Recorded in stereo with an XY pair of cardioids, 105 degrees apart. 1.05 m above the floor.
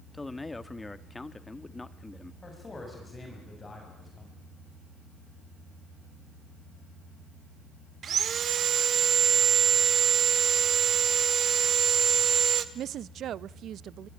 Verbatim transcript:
Ptolemaio, from your account of him, would not commit him. Arthoris examined the die on his helmet. Missus Joe refused to believe.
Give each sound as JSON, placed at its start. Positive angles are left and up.
{"t": 0.1, "sound": "a man speaking", "azimuth_deg": 15, "distance_m": 1.5}
{"t": 2.4, "sound": "a man speaking", "azimuth_deg": 25, "distance_m": 6.0}
{"t": 8.0, "sound": "sawing", "azimuth_deg": -55, "distance_m": 1.4}
{"t": 12.8, "sound": "a woman speaking", "azimuth_deg": -65, "distance_m": 0.6}